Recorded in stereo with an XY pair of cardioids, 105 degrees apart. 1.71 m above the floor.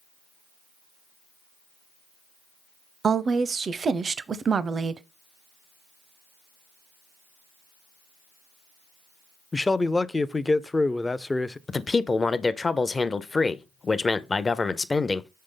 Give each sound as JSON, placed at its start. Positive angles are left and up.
{"t": 3.0, "sound": "a woman speaking", "azimuth_deg": -40, "distance_m": 0.6}
{"t": 9.5, "sound": "a man speaking", "azimuth_deg": 15, "distance_m": 0.5}
{"t": 11.7, "sound": "a man speaking", "azimuth_deg": 25, "distance_m": 0.6}